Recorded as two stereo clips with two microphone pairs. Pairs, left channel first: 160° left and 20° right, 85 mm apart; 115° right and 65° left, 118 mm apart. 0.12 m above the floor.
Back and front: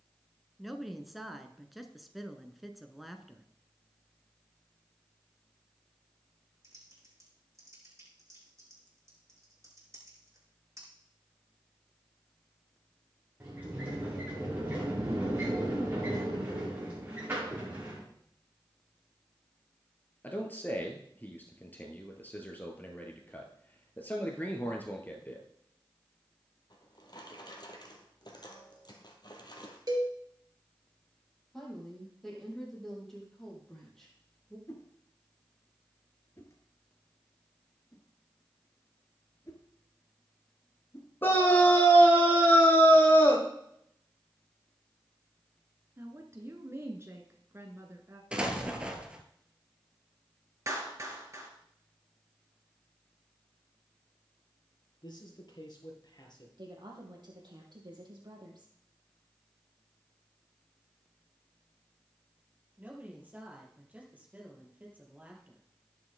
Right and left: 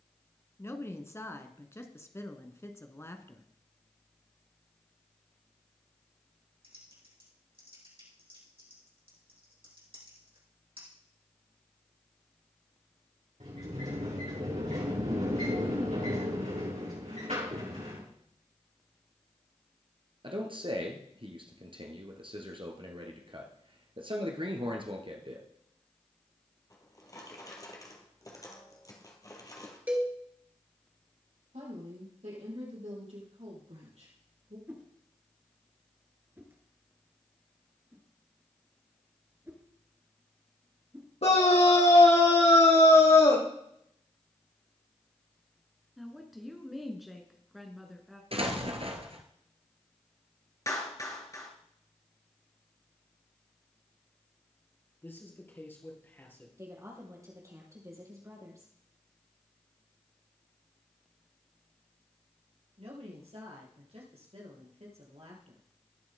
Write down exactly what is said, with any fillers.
Nobody inside, but just the spittle and fits of laughter. "I don't say," he used to continue, with the scissors open and ready to cut, "that some of the greenhorns won't get bit. Finally, they entered the village of Cold Branch. Now what do you mean, Jake? Grandmother asked. This is the case with passive. David often went to the camp to visit his brothers. Nobody inside, but just the spittle and fits of laughter.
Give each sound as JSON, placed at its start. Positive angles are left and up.
{"t": 0.6, "sound": "a woman speaking", "azimuth_deg": -105, "distance_m": 1.2}
{"t": 6.6, "sound": "typing on a keyboard", "azimuth_deg": 35, "distance_m": 5.5}
{"t": 13.4, "sound": "a sliding door", "azimuth_deg": 45, "distance_m": 4.5}
{"t": 20.2, "sound": "a man speaking", "azimuth_deg": 95, "distance_m": 1.9}
{"t": 26.7, "sound": "a drawer", "azimuth_deg": -170, "distance_m": 2.0}
{"t": 29.9, "sound": "a cowbell", "azimuth_deg": -5, "distance_m": 2.5}
{"t": 31.5, "sound": "a woman speaking", "azimuth_deg": 75, "distance_m": 4.0}
{"t": 34.7, "sound": "a whoosh", "azimuth_deg": 130, "distance_m": 1.7}
{"t": 41.2, "sound": "a scream", "azimuth_deg": -135, "distance_m": 4.5}
{"t": 46.0, "sound": "a woman speaking", "azimuth_deg": -25, "distance_m": 1.3}
{"t": 48.3, "sound": "an explosion", "azimuth_deg": 55, "distance_m": 1.4}
{"t": 50.7, "sound": "a clap", "azimuth_deg": -60, "distance_m": 2.0}
{"t": 55.0, "sound": "a man speaking", "azimuth_deg": 175, "distance_m": 3.0}
{"t": 56.6, "sound": "a woman speaking", "azimuth_deg": 5, "distance_m": 3.5}
{"t": 62.8, "sound": "a woman speaking", "azimuth_deg": 50, "distance_m": 3.5}